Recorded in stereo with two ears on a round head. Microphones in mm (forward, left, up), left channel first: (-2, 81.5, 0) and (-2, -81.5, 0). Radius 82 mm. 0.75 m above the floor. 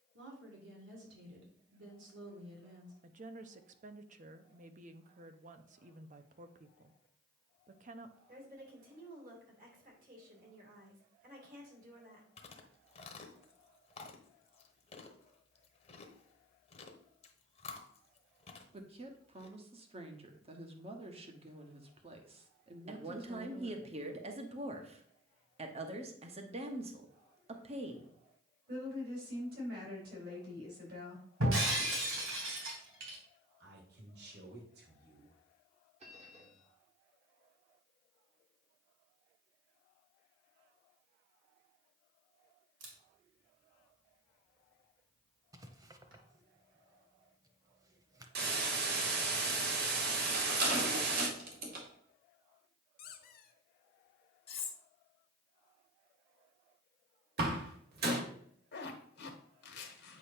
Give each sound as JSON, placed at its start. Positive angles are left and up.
{"t": 0.1, "sound": "a woman speaking", "side_deg": -70, "distance_m": 3.0}
{"t": 3.0, "sound": "a woman speaking", "side_deg": -40, "distance_m": 0.6}
{"t": 8.3, "sound": "a woman speaking", "side_deg": -50, "distance_m": 3.0}
{"t": 12.4, "sound": "chewing", "side_deg": 35, "distance_m": 1.1}
{"t": 18.7, "sound": "a woman speaking", "side_deg": -30, "distance_m": 1.1}
{"t": 22.9, "sound": "a woman speaking", "side_deg": -35, "distance_m": 0.9}
{"t": 28.7, "sound": "a woman speaking", "side_deg": -55, "distance_m": 4.5}
{"t": 31.4, "sound": "breaking glass", "side_deg": -85, "distance_m": 2.5}
{"t": 33.6, "sound": "a man speaking", "side_deg": -60, "distance_m": 2.0}
{"t": 36.0, "sound": "a bell", "side_deg": -35, "distance_m": 1.7}
{"t": 42.8, "sound": "a camera shutter", "side_deg": -70, "distance_m": 2.0}
{"t": 45.5, "sound": "writing", "side_deg": -20, "distance_m": 0.7}
{"t": 48.4, "sound": "a hiss", "side_deg": -60, "distance_m": 1.6}
{"t": 50.3, "sound": "a rattle", "side_deg": -50, "distance_m": 2.0}
{"t": 53.0, "sound": "a squeak", "side_deg": 55, "distance_m": 0.9}
{"t": 54.5, "sound": "cutlery clinking", "side_deg": 35, "distance_m": 1.2}
{"t": 57.4, "sound": "a door slam", "side_deg": -55, "distance_m": 1.7}
{"t": 58.7, "sound": "a zipper", "side_deg": 65, "distance_m": 1.3}